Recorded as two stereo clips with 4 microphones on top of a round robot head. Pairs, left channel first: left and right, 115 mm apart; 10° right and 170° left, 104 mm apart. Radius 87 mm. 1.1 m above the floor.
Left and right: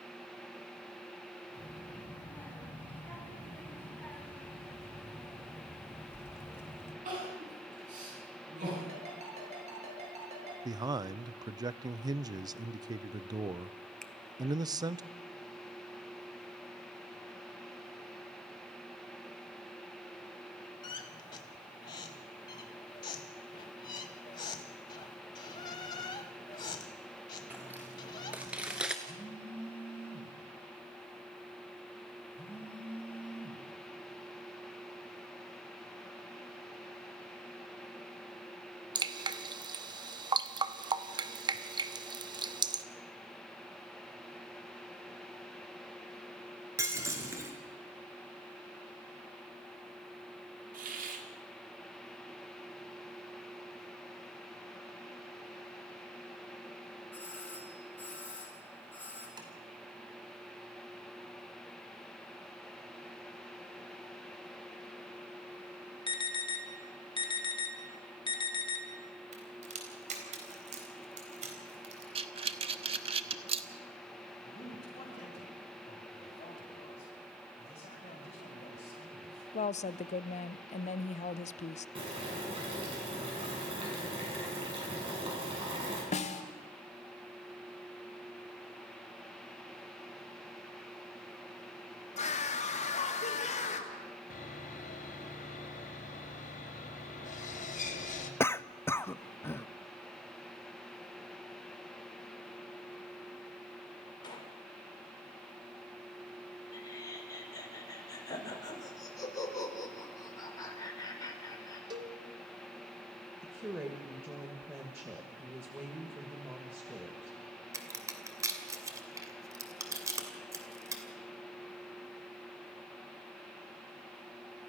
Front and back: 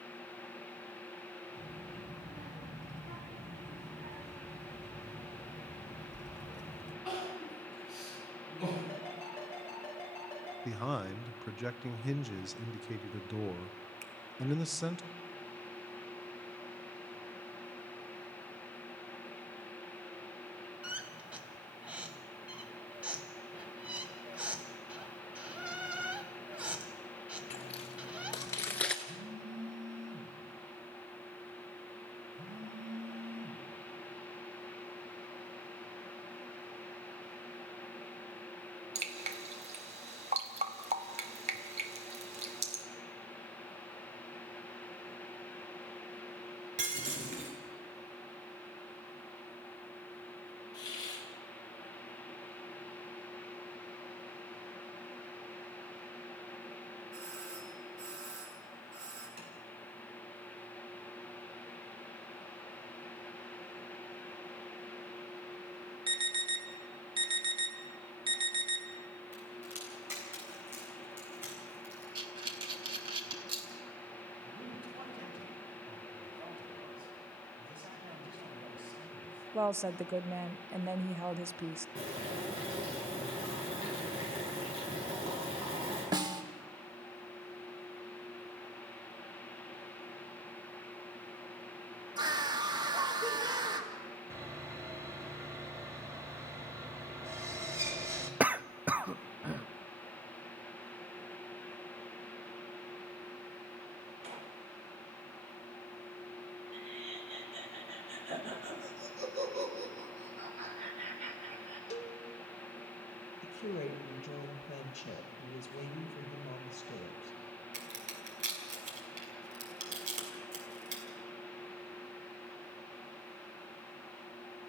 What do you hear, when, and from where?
1.5 s a child speaking: 165° left, 6.5 m; by 7.0 s 160° left, 4 m
7.0 s crying: 105° right, 9.5 m
8.9 s a ringtone: 115° right, 8.5 m
10.7 s a man speaking: 105° right, 0.5 m
14.0 s a finger snap: 175° left, 1.3 m
20.8 s a squeak: 100° left, 1.0 m
27.5 s footsteps: 15° right, 1.5 m; by 28.9 s 50° right, 1.0 m
29.1 s a phone buzzing: 165° left, 7.5 m
39.0 s dripping: 145° right, 0.9 m
46.8 s breaking glass: 155° right, 4 m
50.7 s a hiss: 75° right, 2.5 m
57.1 s a doorbell: 165° left, 8 m
59.4 s tapping: 145° right, 4.5 m
66.1 s an alarm: 135° left, 2.5 m
69.3 s a crack: 115° right, 4.5 m
72.2 s breathing: 130° right, 1.2 m
74.4 s a man speaking: 130° left, 8.5 m
79.5 s a woman speaking: 105° left, 0.6 m
82.0 s boiling: 135° right, 8 m
86.1 s a snare drum: 115° left, 1.8 m
92.2 s a scream: 120° left, 2 m
94.3 s sawing: 105° left, 2 m
98.4 s a cough: 120° left, 0.6 m
104.2 s a gunshot: 145° left, 3 m
106.7 s laughter: 150° left, 5 m
111.9 s a cowbell: 35° right, 1.5 m
113.4 s a woman speaking: 15° right, 1.6 m
117.7 s a crack: 155° right, 2.5 m